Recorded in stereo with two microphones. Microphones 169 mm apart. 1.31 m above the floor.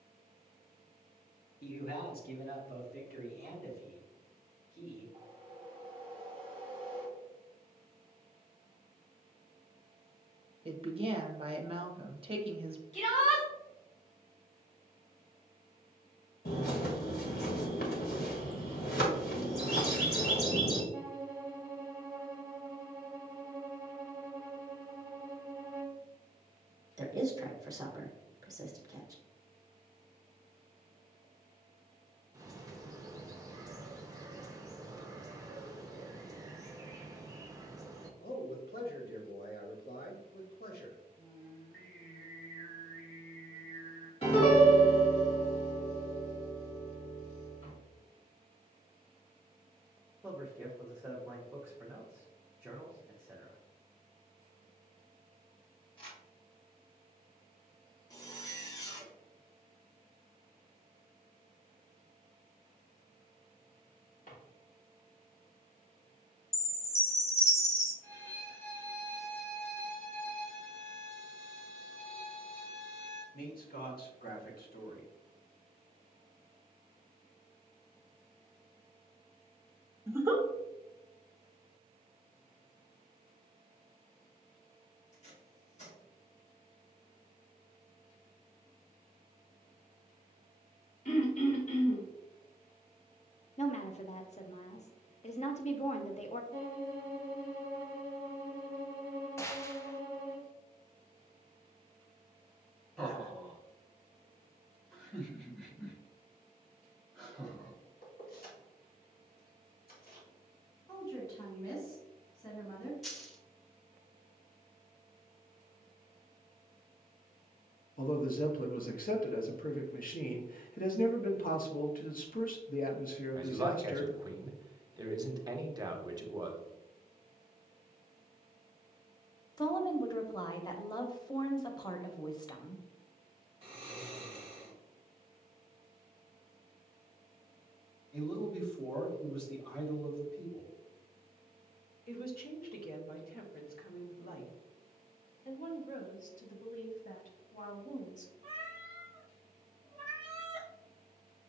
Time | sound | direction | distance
1.6 | a man speaking | 75° left (ahead or behind) | 1.4 m
5.1 | a whoosh | 30° right (ahead or behind) | 1.1 m
10.7 | a woman speaking | 35° right (ahead or behind) | 0.7 m
12.9 | a shout | 45° left (ahead or behind) | 1.9 m
16.4 | a bird | 80° left | 1.1 m
20.9 | a violin | 20° right (ahead or behind) | 0.9 m
27.0 | a woman speaking | 20° right (ahead or behind) | 1.1 m
32.3 | a bird | 20° right (ahead or behind) | 0.6 m
38.2 | a man speaking | 75° left (ahead or behind) | 1.1 m
41.2 | singing | 80° left | 1.5 m
44.2 | a piano | 35° left (ahead or behind) | 1.9 m
50.2 | a man speaking | 10° right (ahead or behind) | 0.8 m
56.0 | crumpling | 35° left (ahead or behind) | 1.3 m
58.1 | a zipper | 25° left (ahead or behind) | 0.8 m
64.3 | a drawer | 65° left (ahead or behind) | 1.7 m
66.5 | a chime | 40° left (ahead or behind) | 2 m
68.0 | a violin | 10° left (ahead or behind) | 0.9 m
73.3 | a man speaking | 70° left (ahead or behind) | 1.3 m
80.1 | a giggle | 15° right (ahead or behind) | 0.9 m
85.1 | tape being pulled | 45° left (ahead or behind) | 1.8 m
91.0 | throat clearing | 50° left (ahead or behind) | 1.8 m
93.6 | a woman speaking | 45° left (ahead or behind) | 0.6 m
96.5 | a violin | 80° left | 1.7 m
99.4 | a gunshot | 15° left (ahead or behind) | 0.5 m
103.0 | laughter | 5° left (ahead or behind) | 0.8 m
108.0 | keys jangling | 80° left | 1.7 m
110.9 | a woman speaking | 20° left (ahead or behind) | 1.6 m
113.0 | a dropped coin | centre (ahead or behind) | 0.8 m
118.0 | a man speaking | 60° left (ahead or behind) | 0.7 m
123.3 | a man speaking | 25° right (ahead or behind) | 0.7 m
129.6 | a woman speaking | 25° left (ahead or behind) | 0.6 m
133.6 | snoring | 35° right (ahead or behind) | 1.1 m
138.1 | a man speaking | 5° left (ahead or behind) | 1.4 m
142.1 | a woman speaking | 70° left (ahead or behind) | 1.0 m
145.4 | a woman speaking | 55° left (ahead or behind) | 0.9 m
148.4 | a cat meowing | 40° right (ahead or behind) | 1.1 m